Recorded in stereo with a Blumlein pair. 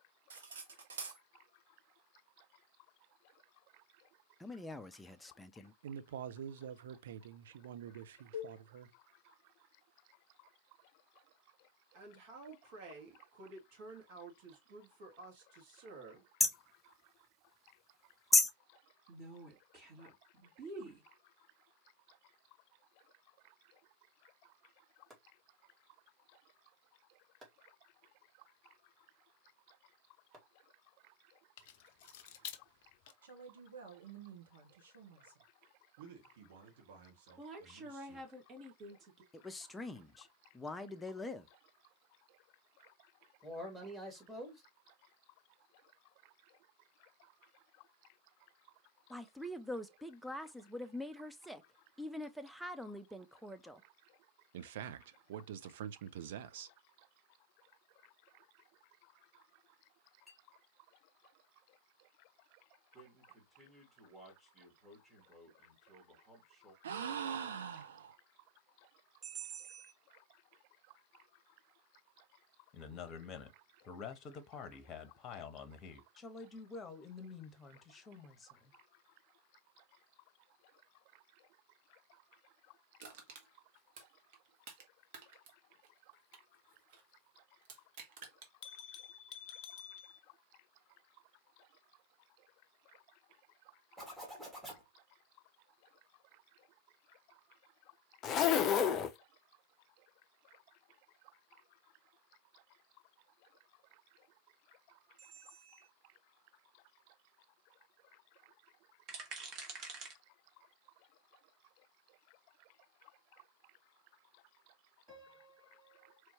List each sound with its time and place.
0.3 s cutlery clinking: 65° right, 1.1 m
4.4 s a man speaking: 5° left, 0.6 m
5.8 s a man speaking: 60° right, 0.6 m
8.3 s a cowbell: 45° right, 2.5 m
11.9 s a man speaking: 50° right, 2 m
16.4 s hammering: 10° left, 0.7 m
19.1 s a woman speaking: 45° right, 3.5 m
25.1 s chopping: 15° right, 2 m
31.6 s keys jangling: 50° left, 0.6 m
33.2 s a woman speaking: 65° right, 1.5 m
36.0 s a man speaking: 55° right, 1.6 m
37.4 s a woman speaking: 30° right, 1.8 m
39.3 s a man speaking: 10° left, 0.7 m
43.4 s a man speaking: 5° right, 2.5 m
49.1 s a woman speaking: straight ahead, 0.6 m
54.5 s a man speaking: 55° right, 0.6 m
60.3 s a clink: 10° right, 3 m
62.9 s a man speaking: 10° right, 2.5 m
66.8 s a gasp: 65° right, 0.6 m
69.2 s a bell: 25° right, 1.7 m
72.7 s a man speaking: 30° left, 1.0 m
76.2 s a woman speaking: 20° left, 1.3 m
83.0 s crushing: 50° right, 1.2 m
88.6 s a bell: 35° left, 0.8 m
94.0 s a zipper: 10° right, 2.5 m
98.2 s a zipper: 30° left, 0.6 m
105.2 s a bell: 50° right, 2.5 m
109.1 s a rattle: 35° right, 1.4 m
115.1 s a piano: 30° right, 3.5 m